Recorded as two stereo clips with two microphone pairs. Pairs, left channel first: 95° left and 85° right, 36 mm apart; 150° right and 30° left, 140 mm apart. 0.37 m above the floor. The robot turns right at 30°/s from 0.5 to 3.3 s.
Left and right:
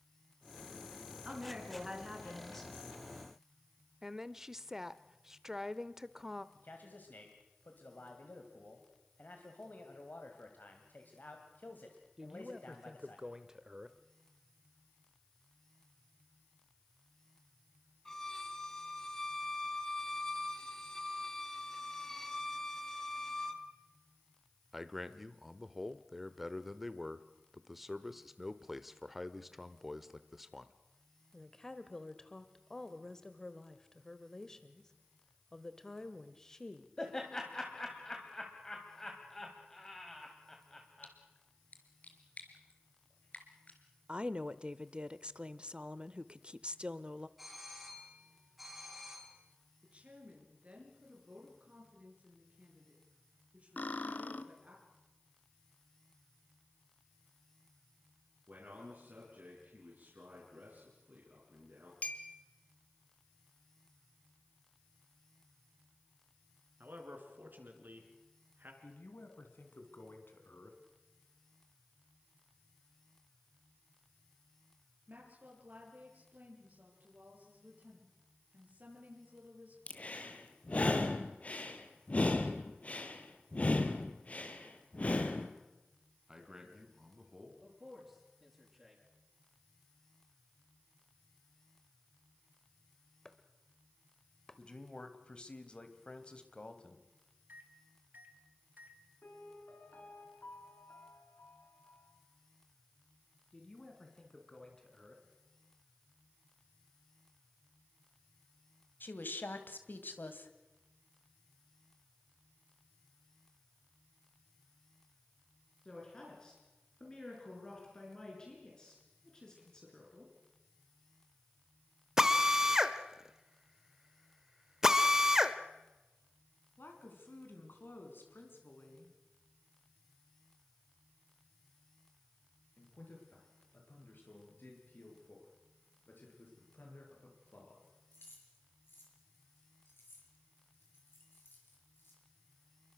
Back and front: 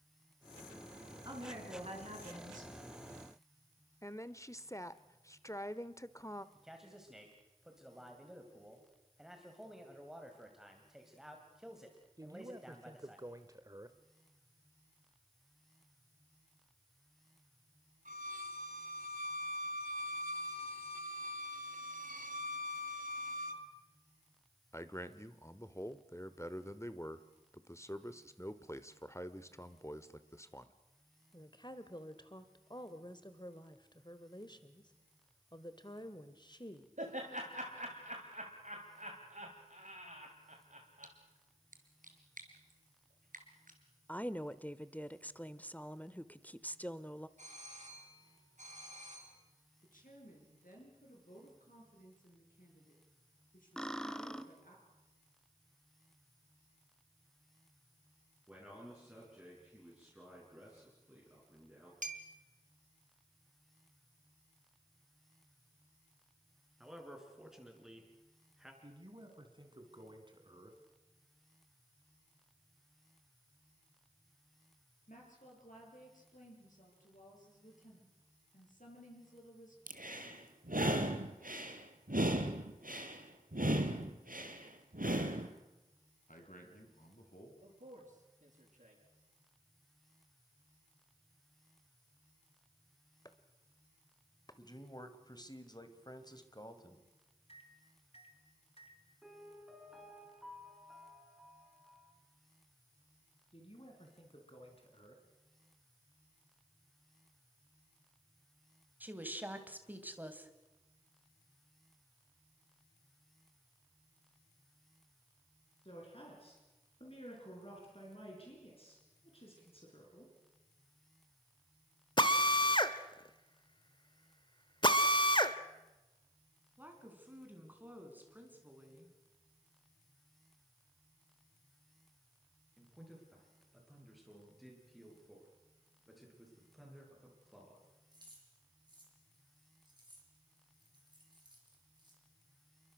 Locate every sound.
1.2 s a woman speaking: 25° right, 4.5 m; by 2.7 s 15° left, 4.5 m
4.0 s a woman speaking: 140° right, 0.8 m
6.5 s a man speaking: 115° left, 2.5 m
12.2 s a man speaking: 20° right, 1.0 m
18.1 s a violin: 15° left, 1.6 m
24.7 s a man speaking: 160° right, 1.1 m
31.3 s a woman speaking: 165° left, 1.1 m
37.0 s laughter: 20° left, 2 m
41.0 s a splash: 45° left, 3 m
44.1 s a woman speaking: 85° right, 0.8 m
47.4 s a doorbell: 5° left, 5.5 m
49.8 s a woman speaking: 140° right, 6.5 m
53.8 s cutlery clinking: 125° left, 1.0 m
58.5 s a man speaking: 55° right, 5.5 m
62.0 s a clink: 45° left, 1.5 m
66.8 s a man speaking: 55° right, 4.5 m
68.8 s a man speaking: 85° left, 3.5 m
75.1 s a woman speaking: 125° right, 7.5 m
79.9 s breathing: 40° left, 1.9 m
86.3 s a man speaking: 160° right, 4 m
87.6 s a man speaking: 5° left, 6 m
93.2 s chopping: 160° left, 1.4 m
94.6 s a man speaking: 155° left, 2 m
97.5 s a microwave: 110° right, 2 m
99.2 s a piano: 120° left, 4 m
103.5 s a man speaking: 165° left, 3.5 m
109.0 s a woman speaking: 105° left, 2 m
115.8 s a woman speaking: 165° left, 5.5 m
122.2 s a drill: 145° right, 1.1 m
126.8 s a woman speaking: 105° left, 4 m
132.8 s a man speaking: 120° left, 8 m
138.1 s keys jangling: 90° left, 6 m